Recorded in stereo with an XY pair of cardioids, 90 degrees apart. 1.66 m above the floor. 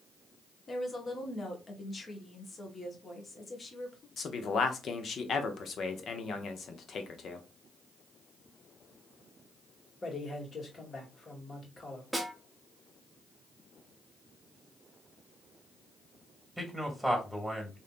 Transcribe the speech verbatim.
There was a little note of entreaty in Sylvia's voice, as if she were... This will be the last game she ever persuades any young innocent to take her to. Freddie has just come back from Monte Carlo. Take no thought of the wind.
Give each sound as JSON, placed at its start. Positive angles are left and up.
{"t": 0.7, "sound": "a woman speaking", "azimuth_deg": 35, "distance_m": 1.2}
{"t": 4.2, "sound": "a man speaking", "azimuth_deg": 60, "distance_m": 0.9}
{"t": 10.0, "sound": "a man speaking", "azimuth_deg": 45, "distance_m": 2.0}
{"t": 12.1, "sound": "a snare drum", "azimuth_deg": -10, "distance_m": 1.0}
{"t": 16.6, "sound": "a man speaking", "azimuth_deg": 5, "distance_m": 2.0}